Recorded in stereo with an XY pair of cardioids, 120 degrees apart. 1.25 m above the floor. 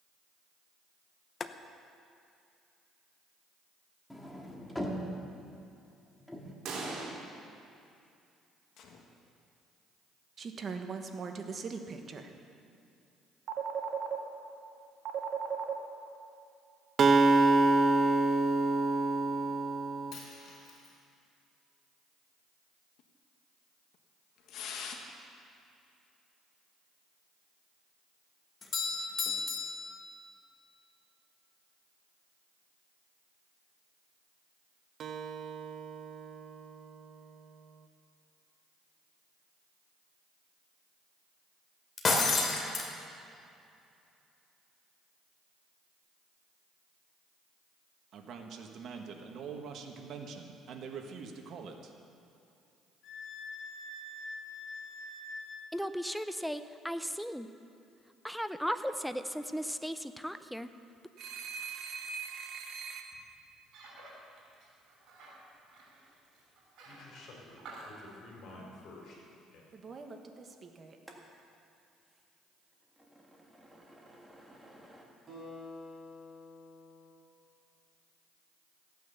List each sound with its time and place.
1.4 s boiling: 35° left, 0.7 m
4.1 s a sliding door: 5° left, 1.6 m
6.7 s a pop: 60° right, 3 m
8.8 s a gunshot: 65° left, 1.6 m
10.4 s a woman speaking: 35° right, 1.3 m
13.5 s a phone ringing: 55° right, 1.5 m
17.0 s a guitar: 40° right, 0.8 m
20.1 s a dropped coin: 50° left, 4.5 m
23.0 s a splash: 65° left, 1.5 m
28.6 s a doorbell: 35° left, 1.7 m
35.0 s a guitar: 50° right, 0.8 m
42.0 s breaking glass: 35° left, 2.5 m
48.1 s a man speaking: 55° right, 1.6 m
53.0 s a violin: 60° left, 3.5 m
55.7 s a woman speaking: 5° left, 0.6 m
61.2 s a phone ringing: 60° right, 1.3 m
63.1 s a squeak: 55° right, 6 m
66.8 s a man speaking: 60° left, 4.5 m
69.7 s a woman speaking: 35° right, 1.4 m
71.1 s boiling: 5° right, 1.9 m
75.3 s a guitar: 15° right, 6.5 m